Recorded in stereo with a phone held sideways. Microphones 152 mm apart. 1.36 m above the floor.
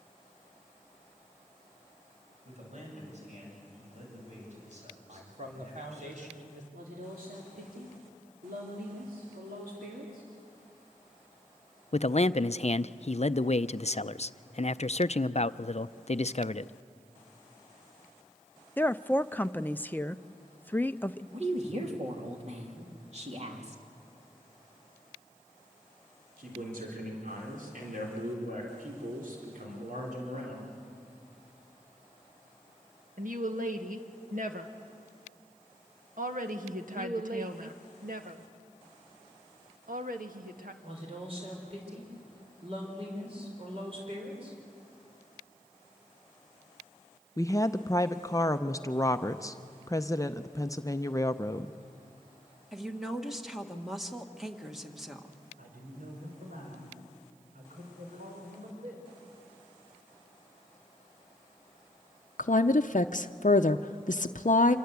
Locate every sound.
2.5 s a man speaking: 55° right (ahead or behind), 8.5 m
5.1 s a man speaking: 60° right (ahead or behind), 3.5 m
6.7 s a woman speaking: 85° right, 3 m
11.9 s a man speaking: 50° left (ahead or behind), 0.5 m
18.8 s a woman speaking: 15° left (ahead or behind), 0.5 m
21.3 s a woman speaking: 50° right (ahead or behind), 3 m
26.4 s a man speaking: 80° right, 4 m
33.2 s a woman speaking: 70° right (ahead or behind), 1.7 m
36.9 s a woman speaking: 80° right, 1.6 m
40.8 s a woman speaking: 45° right (ahead or behind), 4 m
47.4 s a woman speaking: 25° left (ahead or behind), 0.6 m
52.7 s a woman speaking: centre (ahead or behind), 1.8 m
55.6 s a man speaking: 80° right, 5 m
62.4 s a woman speaking: 65° left (ahead or behind), 0.6 m